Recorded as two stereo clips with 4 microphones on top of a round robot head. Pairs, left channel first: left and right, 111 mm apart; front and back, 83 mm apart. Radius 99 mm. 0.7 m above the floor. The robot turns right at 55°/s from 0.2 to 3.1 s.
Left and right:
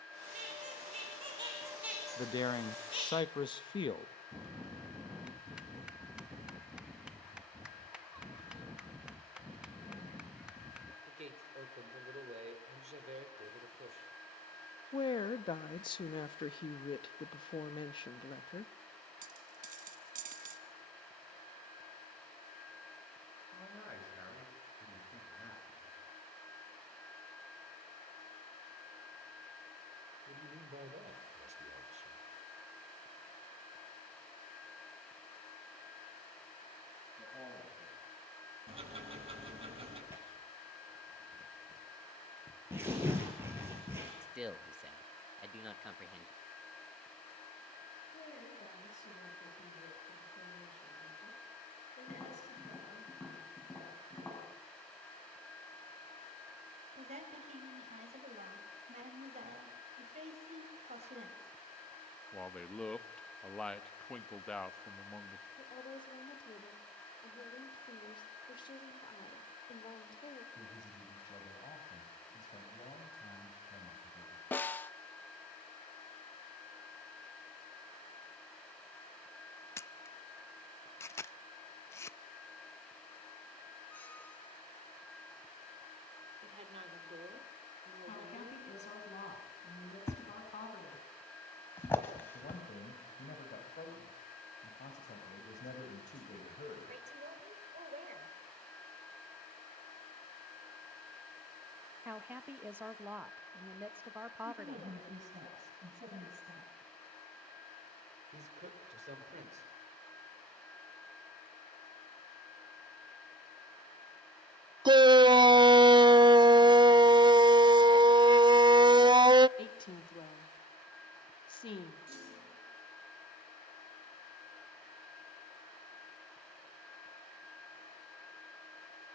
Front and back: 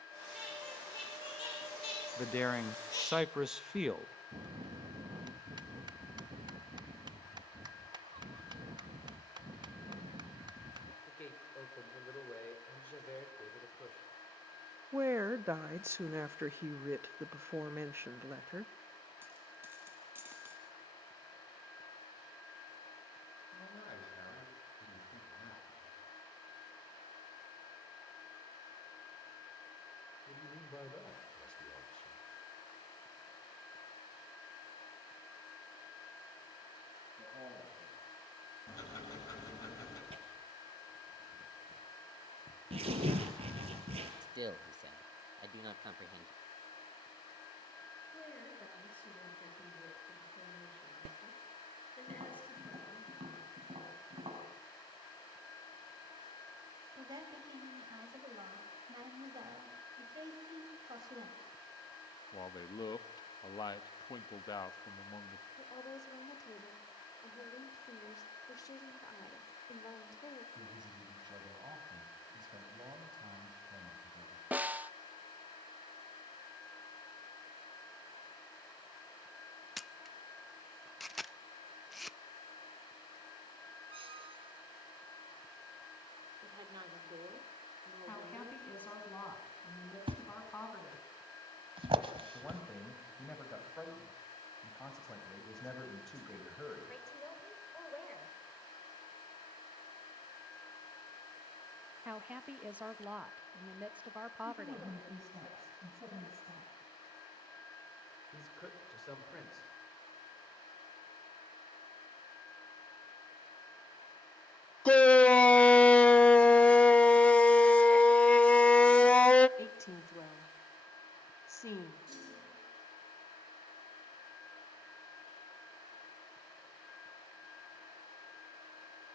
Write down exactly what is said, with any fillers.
The daring Cypress Field. The gate opened a little way, and Javert gave it a push. Ware died soon after he writ the before-mentioned letter. My eyes, Harry. What do you think happened? What do you mean by that? Asked the officer. For all of you. Still, he said, I do not comprehend you. Ware died soon after he writ the before-mentioned letter, and as he fell, he fell dead. With everything in the eyes of the law, Mademoiselle was facing Cosette. While they looked, a light twinkled out from among the... Her elbows were on the table, and her linked fingers were shooting by, involuntarily. They visited each other often, and spent long times playing together. It had neither door nor window. How happy is our lot in the midst of our poverty. For one thing, he never got frightened, and consequently was never in too great a hurry. Right to Milton, or where? How happy is our lot in the midst of our poverty. He followed him a few steps, and suddenly stopped. He's cook to some prince. eighteenth row. Scene.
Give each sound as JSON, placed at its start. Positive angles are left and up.
{"t": 0.3, "sound": "a squeak", "azimuth_deg": -95, "distance_m": 6.5}
{"t": 2.2, "sound": "a man speaking", "azimuth_deg": 50, "distance_m": 0.7}
{"t": 4.3, "sound": "a bell", "azimuth_deg": -170, "distance_m": 0.6}
{"t": 11.1, "sound": "a man speaking", "azimuth_deg": -70, "distance_m": 3.0}
{"t": 14.9, "sound": "a woman speaking", "azimuth_deg": 125, "distance_m": 0.7}
{"t": 19.2, "sound": "a dropped coin", "azimuth_deg": -105, "distance_m": 1.2}
{"t": 23.5, "sound": "a man speaking", "azimuth_deg": 25, "distance_m": 10.0}
{"t": 30.3, "sound": "a man speaking", "azimuth_deg": -80, "distance_m": 3.0}
{"t": 37.2, "sound": "a man speaking", "azimuth_deg": 175, "distance_m": 8.5}
{"t": 38.7, "sound": "ticking", "azimuth_deg": -55, "distance_m": 6.5}
{"t": 40.1, "sound": "tearing paper", "azimuth_deg": -165, "distance_m": 2.5}
{"t": 44.2, "sound": "a man speaking", "azimuth_deg": -170, "distance_m": 0.6}
{"t": 48.1, "sound": "a woman speaking", "azimuth_deg": 75, "distance_m": 9.5}
{"t": 52.1, "sound": "tapping", "azimuth_deg": 170, "distance_m": 6.0}
{"t": 57.0, "sound": "a woman speaking", "azimuth_deg": -130, "distance_m": 3.5}
{"t": 62.3, "sound": "a man speaking", "azimuth_deg": 10, "distance_m": 1.0}
{"t": 65.6, "sound": "a woman speaking", "azimuth_deg": 45, "distance_m": 2.5}
{"t": 70.5, "sound": "a man speaking", "azimuth_deg": 145, "distance_m": 6.0}
{"t": 74.5, "sound": "a snare drum", "azimuth_deg": 140, "distance_m": 0.6}
{"t": 79.8, "sound": "a camera shutter", "azimuth_deg": 90, "distance_m": 0.7}
{"t": 83.9, "sound": "a squeak", "azimuth_deg": 165, "distance_m": 1.0}
{"t": 86.4, "sound": "a woman speaking", "azimuth_deg": -135, "distance_m": 2.0}
{"t": 88.1, "sound": "a woman speaking", "azimuth_deg": 70, "distance_m": 6.0}
{"t": 90.1, "sound": "a thud", "azimuth_deg": 165, "distance_m": 1.1}
{"t": 92.3, "sound": "a man speaking", "azimuth_deg": 85, "distance_m": 4.0}
{"t": 96.9, "sound": "a woman speaking", "azimuth_deg": -80, "distance_m": 4.0}
{"t": 102.0, "sound": "a woman speaking", "azimuth_deg": -135, "distance_m": 1.0}
{"t": 104.5, "sound": "a woman speaking", "azimuth_deg": -120, "distance_m": 6.5}
{"t": 108.3, "sound": "a man speaking", "azimuth_deg": -90, "distance_m": 3.5}
{"t": 114.8, "sound": "a shout", "azimuth_deg": -70, "distance_m": 0.6}
{"t": 119.6, "sound": "a woman speaking", "azimuth_deg": 50, "distance_m": 1.8}
{"t": 122.1, "sound": "a clunk", "azimuth_deg": -135, "distance_m": 4.5}